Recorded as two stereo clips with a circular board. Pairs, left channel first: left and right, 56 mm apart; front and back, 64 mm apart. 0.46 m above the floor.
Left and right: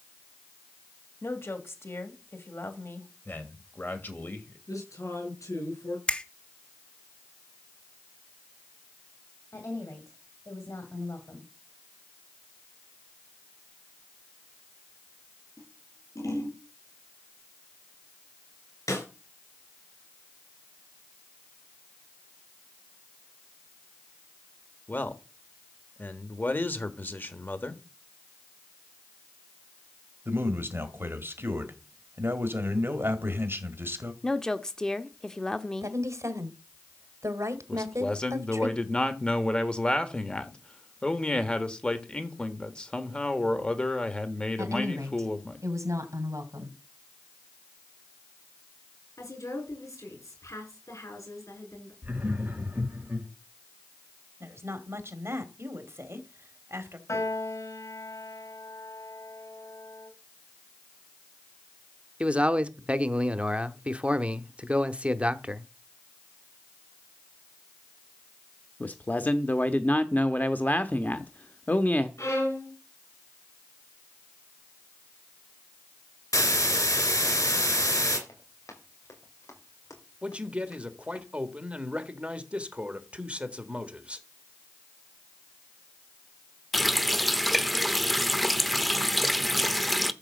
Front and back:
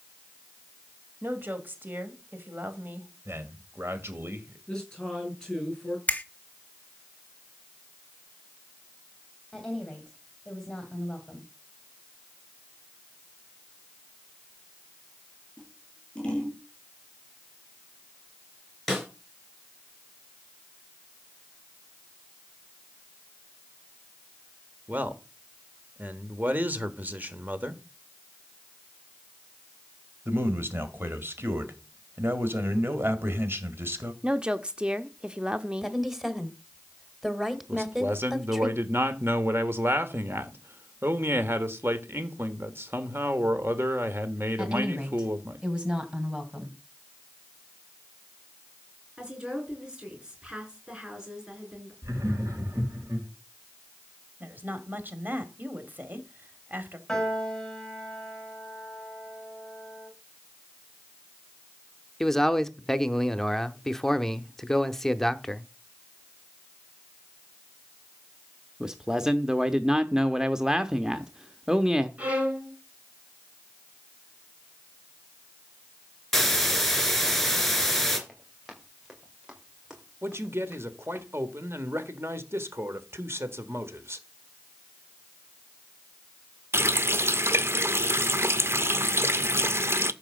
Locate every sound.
1.2 s a woman speaking: 125° left, 2 m
3.2 s a man speaking: 135° left, 2 m
4.7 s a man speaking: 80° left, 7 m
6.1 s a finger snap: 35° left, 1.0 m
9.5 s a woman speaking: 80° left, 2.5 m
15.6 s scissors: 75° left, 7 m
18.9 s a snare drum: 85° left, 7 m
24.9 s a man speaking: 125° left, 1.4 m
30.2 s a man speaking: 130° right, 2 m
34.2 s a woman speaking: 140° left, 0.7 m
35.8 s a woman speaking: 95° right, 1.7 m
37.7 s a man speaking: 150° left, 1.7 m
44.6 s a woman speaking: 105° right, 3 m
49.2 s a woman speaking: 105° left, 5.5 m
52.0 s laughter: 150° right, 5 m
54.4 s a woman speaking: 125° right, 2 m
57.1 s a piano: 80° left, 3 m
62.2 s a man speaking: 75° right, 0.8 m
68.8 s a man speaking: 105° left, 0.8 m
72.2 s a violin: 110° left, 7 m
76.3 s a hiss: 85° left, 2.5 m
78.3 s running footsteps: 90° left, 6.5 m; by 81.2 s 110° left, 6 m
80.2 s a man speaking: 155° right, 1.6 m
86.7 s a running tap: 175° left, 0.6 m